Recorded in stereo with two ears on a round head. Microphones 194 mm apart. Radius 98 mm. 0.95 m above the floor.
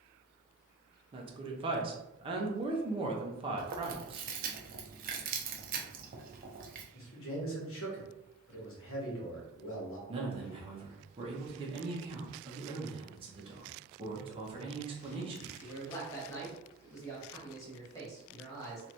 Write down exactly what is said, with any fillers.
That's good advice, and worth more than five crowns. Mister Jameson shook it, but it was a heavy door, well locked. None of them, however, were able to give any account of the early habits of the dog, or to offer any explanation. You were black that night. It was the unkindness in your face, in your eyes, that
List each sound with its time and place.
1.1 s a woman speaking: 25° right (ahead or behind), 0.7 m
3.6 s chewing: 40° right (ahead or behind), 0.6 m
6.9 s a man speaking: 65° left (ahead or behind), 1.2 m
10.1 s a man speaking: 25° right (ahead or behind), 0.9 m
15.6 s a man speaking: 15° left (ahead or behind), 1.2 m